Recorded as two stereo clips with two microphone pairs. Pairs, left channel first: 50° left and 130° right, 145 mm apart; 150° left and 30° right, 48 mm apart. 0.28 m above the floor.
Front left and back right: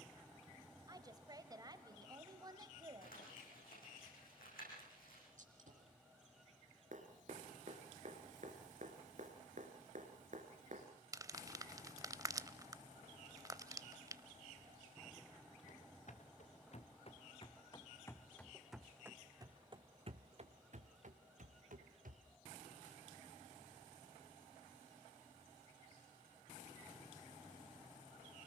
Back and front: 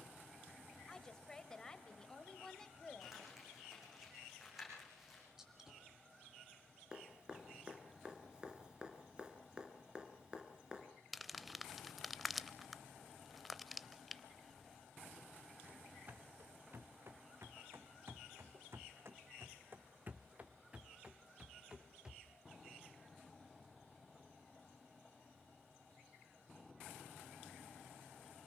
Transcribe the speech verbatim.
I just prayed that I'd be the only one that could.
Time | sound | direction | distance
0.9 | a woman speaking | 150° right | 1.4 m
3.0 | crumpling | 55° left | 9 m
5.4 | a gunshot | 110° right | 3 m
6.9 | dripping | 100° right | 2.5 m
11.1 | crumpling | 125° right | 0.6 m
15.7 | running footsteps | 20° left | 1.8 m